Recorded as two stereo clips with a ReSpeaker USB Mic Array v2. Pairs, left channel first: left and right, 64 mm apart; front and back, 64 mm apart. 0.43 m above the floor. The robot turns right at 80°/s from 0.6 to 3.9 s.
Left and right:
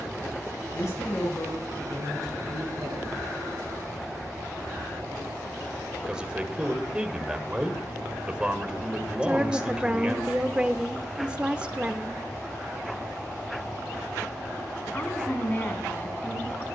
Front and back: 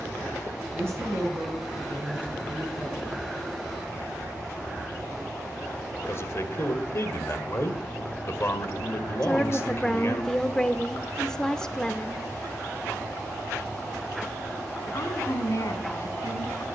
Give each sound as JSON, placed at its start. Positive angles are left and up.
{"t": 0.7, "sound": "a woman speaking", "azimuth_deg": 120, "distance_m": 7.0}
{"t": 6.1, "sound": "a man speaking", "azimuth_deg": -20, "distance_m": 2.0}
{"t": 9.2, "sound": "a woman speaking", "azimuth_deg": -55, "distance_m": 0.8}
{"t": 14.9, "sound": "a woman speaking", "azimuth_deg": 30, "distance_m": 3.5}